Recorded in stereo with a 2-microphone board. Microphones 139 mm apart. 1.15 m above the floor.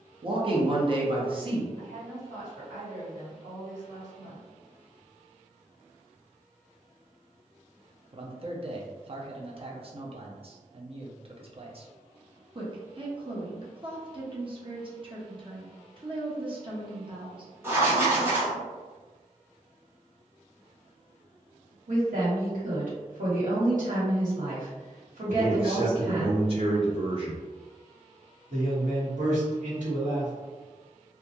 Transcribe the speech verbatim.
Walking one day by the sea. I had no thought for either of them all this last month. But on the third day, Thark had an attack of snow blindness, and Mew took its place. Quick, get Chloe a cloth dipped in spirits of turpentine to lay over the stomach and bowels. With them he could, for the only time in his life, forget the walls he had. He accepted a momentary diversion. The young man burst into a laugh.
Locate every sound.
0.2 s a man speaking: 40° right (ahead or behind), 0.6 m
1.8 s a woman speaking: 65° right (ahead or behind), 1.5 m
8.1 s a man speaking: 45° right (ahead or behind), 0.5 m
12.6 s a woman speaking: 40° right (ahead or behind), 0.9 m
17.6 s writing: 15° right (ahead or behind), 1.0 m
21.9 s a woman speaking: 70° right (ahead or behind), 1.4 m
25.3 s a man speaking: 45° right (ahead or behind), 0.8 m
28.5 s a man speaking: 70° right (ahead or behind), 1.3 m